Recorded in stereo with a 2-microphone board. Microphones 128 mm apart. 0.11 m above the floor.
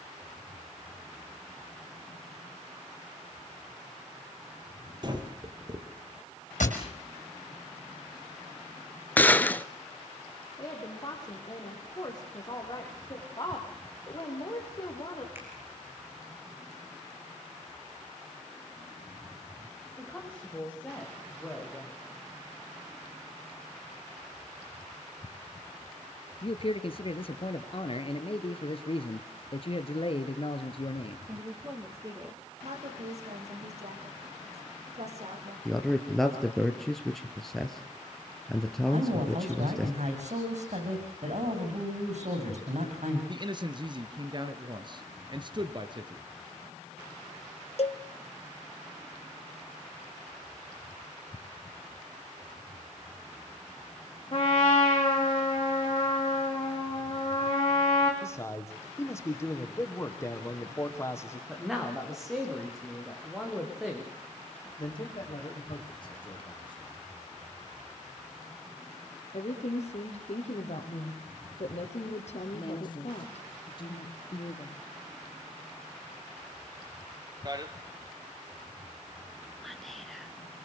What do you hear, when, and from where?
5.0 s breathing: 35° right (ahead or behind), 3.5 m
6.6 s tapping: 75° left (ahead or behind), 5.5 m
9.2 s a gunshot: 15° left (ahead or behind), 0.8 m
10.6 s a woman speaking: 30° left (ahead or behind), 6.5 m
15.3 s a finger snap: 15° right (ahead or behind), 5.5 m
20.0 s a woman speaking: 10° left (ahead or behind), 8 m
26.4 s a man speaking: 45° left (ahead or behind), 1.7 m
31.3 s a woman speaking: 25° right (ahead or behind), 3.5 m
32.6 s a woman speaking: 60° right (ahead or behind), 6.5 m
35.6 s a man speaking: centre (ahead or behind), 1.7 m
38.9 s a woman speaking: 65° right (ahead or behind), 8 m
43.3 s a man speaking: 35° right (ahead or behind), 2.0 m
47.8 s a cowbell: 55° left (ahead or behind), 1.2 m
54.3 s a trumpet: 45° left (ahead or behind), 4.5 m
58.2 s a man speaking: 20° left (ahead or behind), 4 m
61.5 s a man speaking: 5° right (ahead or behind), 6 m
64.8 s a man speaking: 35° left (ahead or behind), 7 m
69.3 s a woman speaking: 60° left (ahead or behind), 5 m
72.5 s a woman speaking: 35° left (ahead or behind), 3.5 m
77.5 s a man speaking: 30° right (ahead or behind), 2.0 m
79.6 s whispering: centre (ahead or behind), 1.2 m